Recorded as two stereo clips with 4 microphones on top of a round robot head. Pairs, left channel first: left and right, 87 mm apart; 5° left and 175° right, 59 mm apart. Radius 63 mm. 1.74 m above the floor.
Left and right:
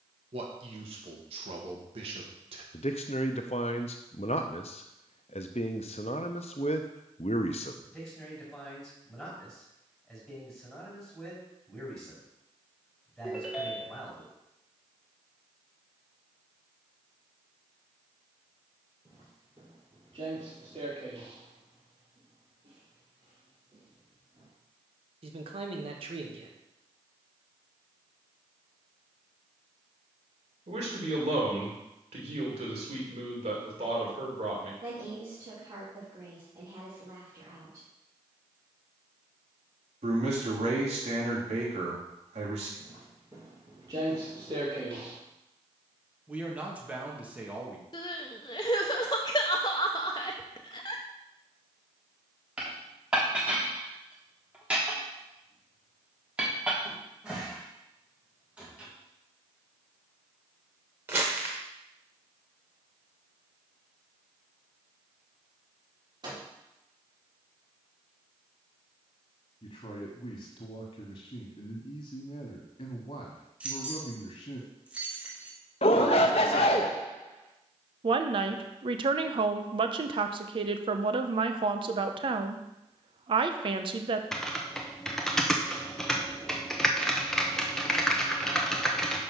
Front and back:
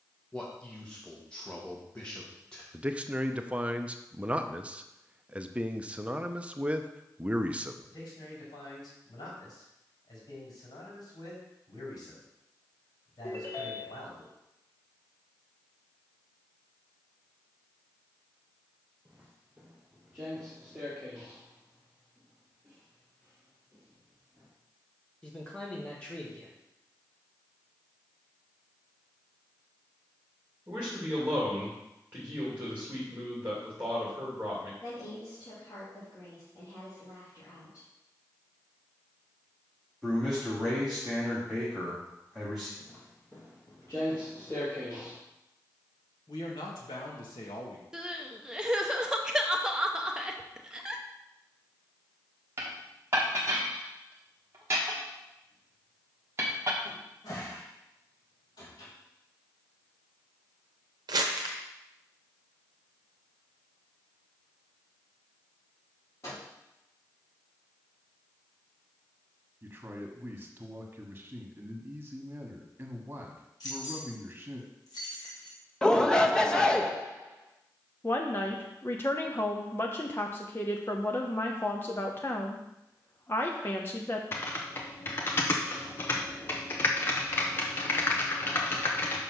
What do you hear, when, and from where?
0.3 s a man speaking: 75° right, 1.5 m
2.7 s a man speaking: 120° left, 0.6 m
7.8 s a man speaking: straight ahead, 4.5 m
13.2 s a ringtone: 15° right, 1.6 m
19.1 s footsteps: 120° right, 2.0 m; by 24.5 s 65° right, 4 m
25.2 s a man speaking: 75° right, 1.4 m
30.7 s a man speaking: 100° right, 2.5 m
34.8 s a woman speaking: 45° right, 3 m
40.0 s a man speaking: 90° right, 2.5 m
42.8 s footsteps: 50° right, 2 m; by 45.2 s 65° right, 3 m
46.3 s a man speaking: 15° right, 1.7 m
47.9 s crying: 115° left, 0.6 m
52.6 s dishes clattering: 165° right, 1.0 m
56.8 s a cupboard door: 15° right, 3 m
61.1 s crumpling: 160° right, 1.0 m
66.2 s a microwave: 50° right, 3 m
69.6 s a man speaking: 125° left, 1.3 m
73.6 s keys jangling: 15° right, 1.3 m
75.8 s a shout: 80° left, 0.8 m
78.0 s a woman speaking: 60° right, 0.8 m
84.3 s typing on a keyboard: 10° left, 0.7 m